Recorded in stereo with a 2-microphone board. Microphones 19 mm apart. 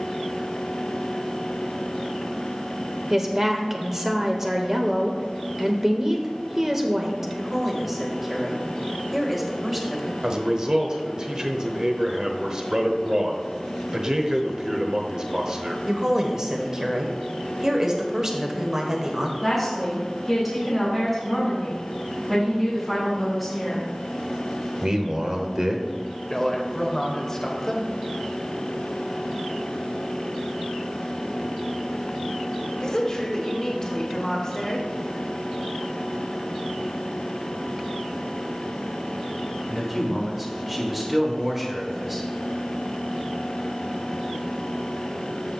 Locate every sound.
3.1 s a woman speaking: 20° right (ahead or behind), 1.1 m
7.3 s a woman speaking: 10° right (ahead or behind), 1.7 m
10.2 s a man speaking: 35° right (ahead or behind), 1.0 m
15.9 s a woman speaking: 30° right (ahead or behind), 1.3 m
19.4 s a woman speaking: centre (ahead or behind), 3 m
24.8 s a man speaking: 35° right (ahead or behind), 1.0 m
26.3 s a man speaking: 25° left (ahead or behind), 1.3 m
32.8 s a woman speaking: 35° left (ahead or behind), 1.5 m
39.7 s a man speaking: 5° right (ahead or behind), 1.3 m